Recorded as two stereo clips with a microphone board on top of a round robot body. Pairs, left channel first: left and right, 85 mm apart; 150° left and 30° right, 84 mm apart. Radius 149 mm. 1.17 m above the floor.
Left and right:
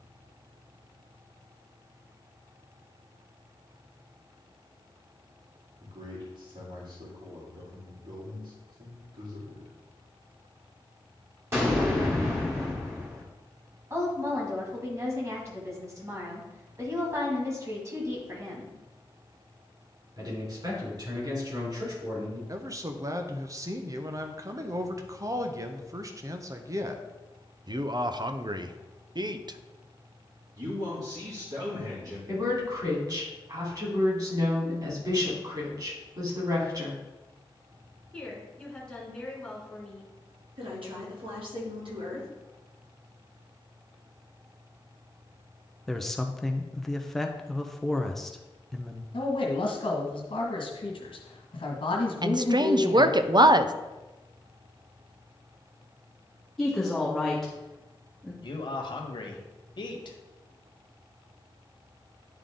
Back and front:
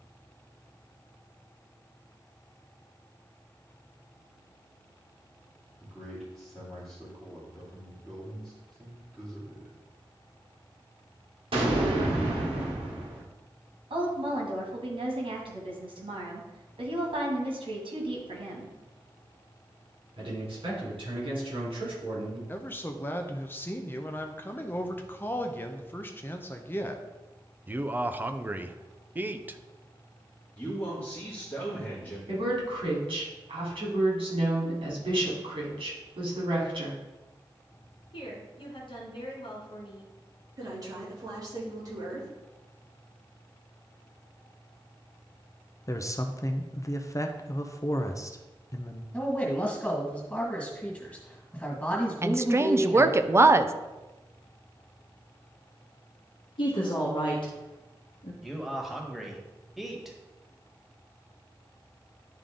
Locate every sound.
5.8 s a man speaking: 110° right, 2.5 m
11.5 s an explosion: 30° right, 1.4 m
13.9 s a woman speaking: 35° right, 2 m
20.2 s a man speaking: 50° right, 3.5 m
22.5 s a man speaking: 140° right, 0.6 m
27.7 s a man speaking: 90° right, 0.7 m
30.6 s a man speaking: 130° right, 1.8 m
32.3 s a woman speaking: 45° right, 3 m
38.1 s a woman speaking: 175° left, 2.5 m
40.6 s a woman speaking: 75° right, 3 m
45.9 s a man speaking: 175° left, 0.8 m
49.1 s a man speaking: 75° left, 1.7 m
52.2 s a woman speaking: 80° right, 0.6 m
56.6 s a woman speaking: 175° left, 1.3 m
58.4 s a man speaking: 60° left, 1.2 m